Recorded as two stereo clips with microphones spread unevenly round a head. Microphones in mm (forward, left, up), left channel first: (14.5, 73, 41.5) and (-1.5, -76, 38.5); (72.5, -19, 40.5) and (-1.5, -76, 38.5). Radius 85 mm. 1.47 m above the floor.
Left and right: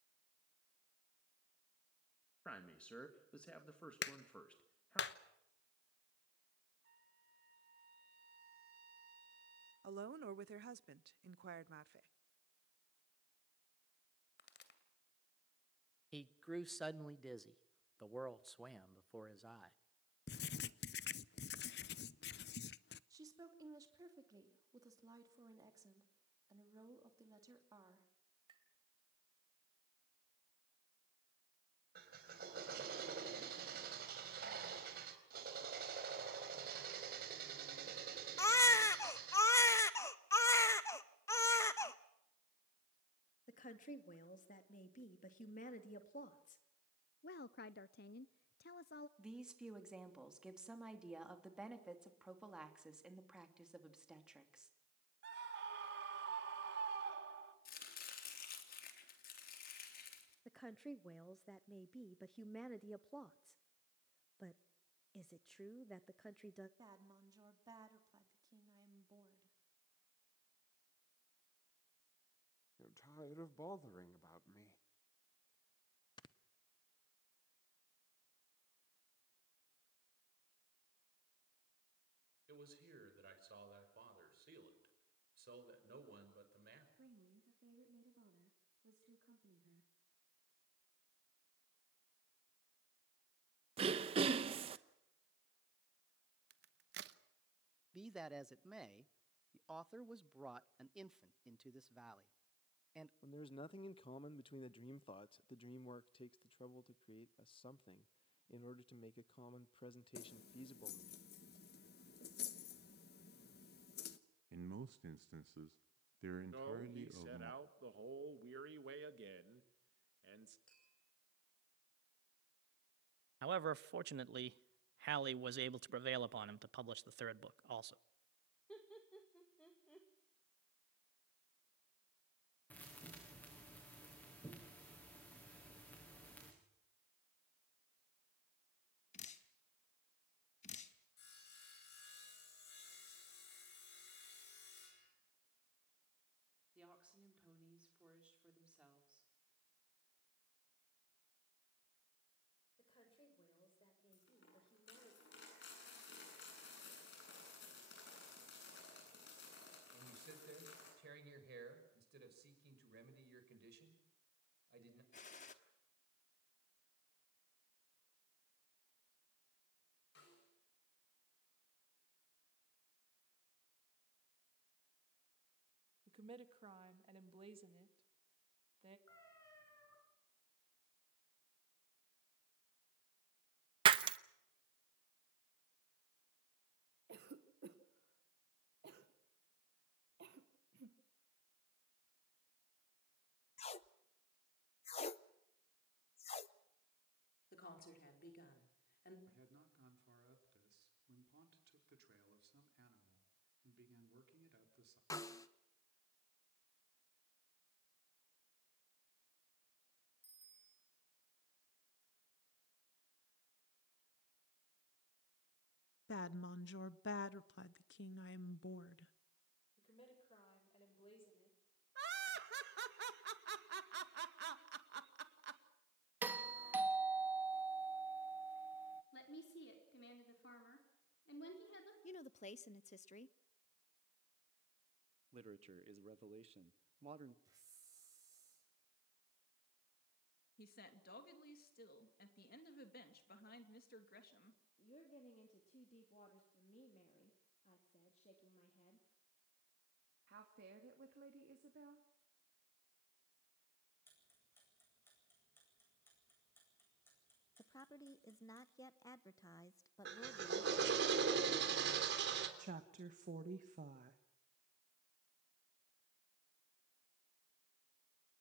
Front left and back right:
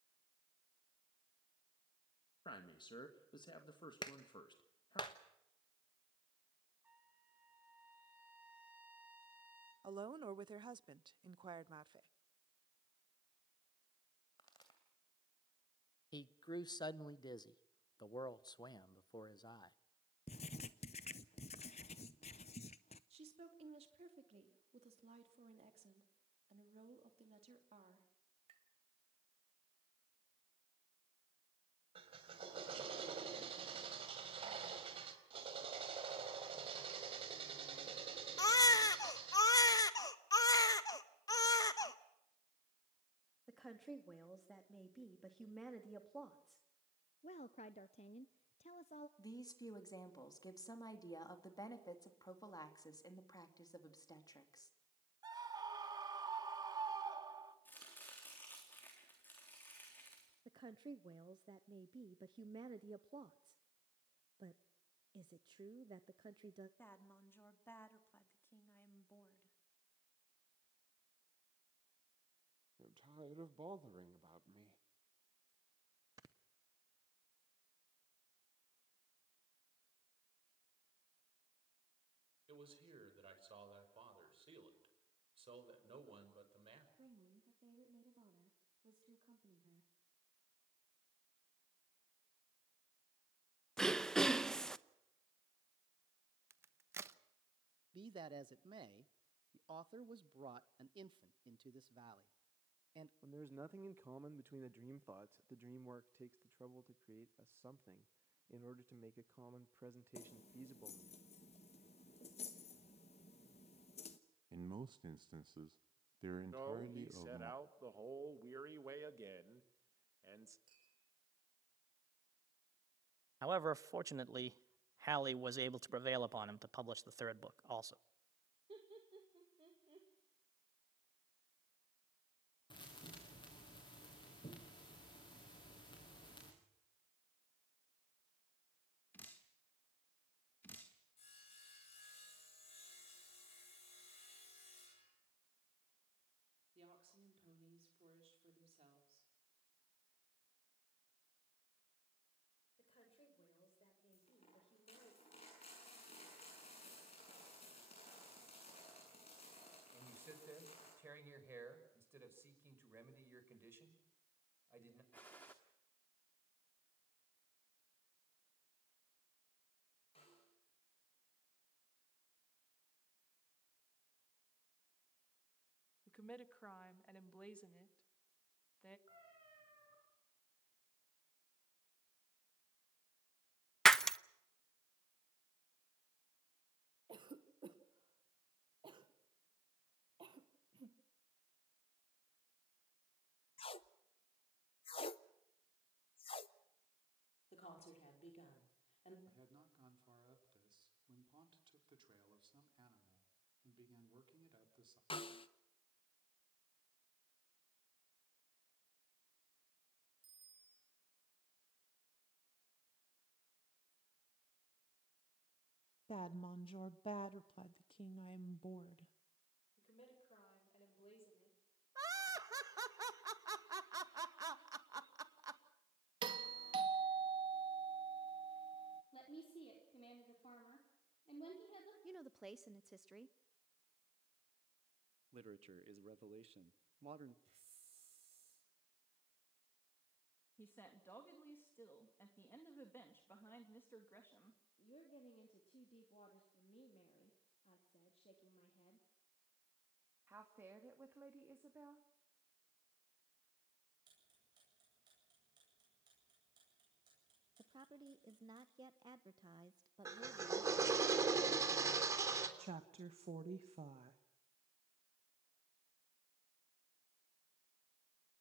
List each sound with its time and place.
2.5 s a man speaking: straight ahead, 1.9 m
4.0 s a clap: 100° left, 1.1 m
6.8 s a trumpet: 70° right, 4 m
9.8 s a woman speaking: 105° right, 0.7 m
14.4 s a pop: 100° left, 2.5 m
16.1 s a man speaking: 5° right, 0.9 m
20.3 s writing: 70° left, 0.5 m
23.1 s a woman speaking: 165° right, 2.5 m
28.5 s tapping: 155° right, 2.5 m
31.9 s a drill: 125° right, 4 m
38.4 s a baby crying: 20° left, 0.8 m
43.5 s a woman speaking: 125° left, 2 m
47.2 s a woman speaking: 60° left, 0.6 m
49.2 s a woman speaking: 10° right, 3 m
55.2 s a scream: 100° right, 3.5 m
57.6 s chopping: 115° left, 3.5 m
60.5 s a woman speaking: 170° left, 0.7 m
66.8 s a woman speaking: 30° right, 2.5 m
72.8 s a man speaking: 155° left, 0.8 m
76.2 s snoring: 150° left, 0.6 m
82.5 s a man speaking: 125° right, 5.5 m
87.0 s a woman speaking: 120° right, 3 m
93.8 s throat clearing: 45° right, 0.9 m
96.5 s a crack: 85° right, 1.0 m
97.9 s a man speaking: straight behind, 0.7 m
103.2 s a man speaking: 145° left, 0.6 m
110.2 s keys jangling: 65° left, 1.1 m
114.5 s a man speaking: 105° right, 0.7 m
116.5 s a man speaking: 85° right, 1.5 m
120.7 s tapping: 170° left, 8.5 m
123.4 s a man speaking: 85° right, 0.6 m
128.7 s laughter: 170° left, 2 m
132.7 s a thud: 5° left, 7.5 m
139.1 s dripping: 110° left, 1.3 m
141.2 s sawing: 70° left, 8.5 m
146.8 s a woman speaking: straight behind, 5 m
152.8 s a woman speaking: 25° left, 6 m
154.1 s a dropped coin: 75° left, 9.5 m
159.9 s a man speaking: 80° right, 6 m
165.1 s a gunshot: 115° left, 1.3 m
170.2 s a snare drum: 80° left, 6.5 m
176.1 s a woman speaking: 40° right, 2 m
179.1 s a cat meowing: 155° left, 6 m
183.8 s breaking glass: 45° right, 0.9 m
187.1 s a cough: 110° right, 1.5 m
193.6 s tape being pulled: 40° left, 0.5 m
197.5 s a woman speaking: 55° left, 5 m
199.3 s a man speaking: 110° right, 4.5 m
205.1 s a snare drum: 15° left, 1.1 m
210.2 s a bicycle bell: 165° left, 7 m
216.1 s a woman speaking: 85° left, 0.7 m
219.8 s a woman speaking: 30° left, 8 m
221.9 s laughter: 90° right, 2 m
226.2 s a doorbell: 175° right, 1.8 m
229.1 s a woman speaking: 85° left, 4 m
232.0 s a woman speaking: 130° left, 0.7 m
235.3 s a man speaking: 150° right, 1.0 m
237.4 s a hiss: 165° right, 7.5 m
240.6 s a woman speaking: 110° left, 2.5 m
244.8 s a woman speaking: 35° left, 2.5 m
250.3 s a woman speaking: 75° right, 2.5 m
254.1 s ticking: 160° left, 9 m
257.6 s a woman speaking: 155° left, 1.0 m
260.1 s a drill: 85° right, 3.5 m
262.6 s a woman speaking: 140° right, 1.4 m